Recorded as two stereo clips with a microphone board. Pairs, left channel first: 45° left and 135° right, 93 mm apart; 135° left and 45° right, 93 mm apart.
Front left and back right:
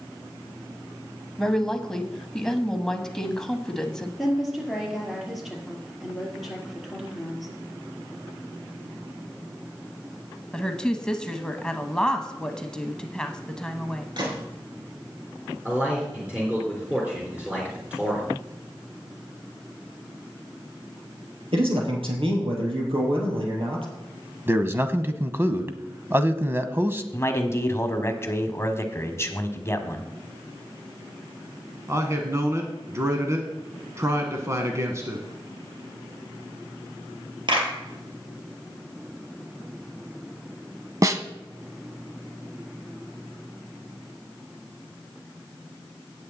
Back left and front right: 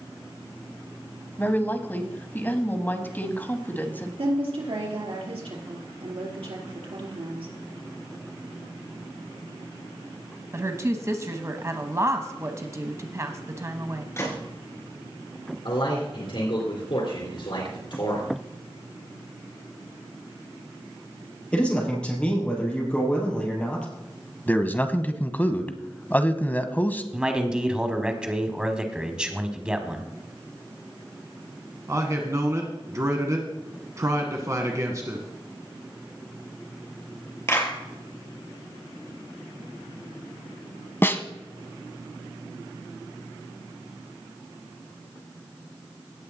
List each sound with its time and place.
1.4 s a woman speaking: 120° left, 1.2 m
4.2 s a woman speaking: 45° right, 5 m
10.5 s a woman speaking: 30° right, 1.1 m
14.2 s a gunshot: 165° right, 4 m
15.7 s a man speaking: 150° left, 3.5 m
21.5 s a man speaking: 145° right, 4.5 m
24.5 s a man speaking: 170° right, 1.1 m
27.1 s a man speaking: 25° left, 1.4 m
31.9 s a man speaking: 90° right, 1.7 m
37.5 s a clap: 165° right, 3.5 m
41.0 s a snare drum: 170° right, 0.8 m